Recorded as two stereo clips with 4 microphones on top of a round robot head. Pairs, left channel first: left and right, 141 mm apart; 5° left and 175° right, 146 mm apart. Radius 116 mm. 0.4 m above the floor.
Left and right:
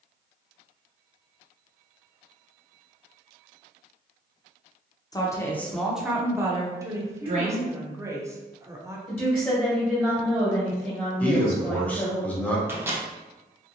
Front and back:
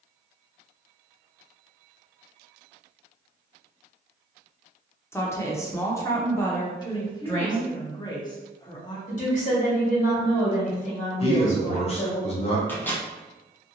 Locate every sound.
5.1 s a woman speaking: 65° left, 0.9 m; by 7.8 s 65° right, 1.3 m
6.8 s a woman speaking: 30° right, 0.9 m
9.1 s a woman speaking: 5° left, 1.9 m
11.2 s a man speaking: 15° left, 1.3 m
12.7 s a microwave: 50° right, 0.9 m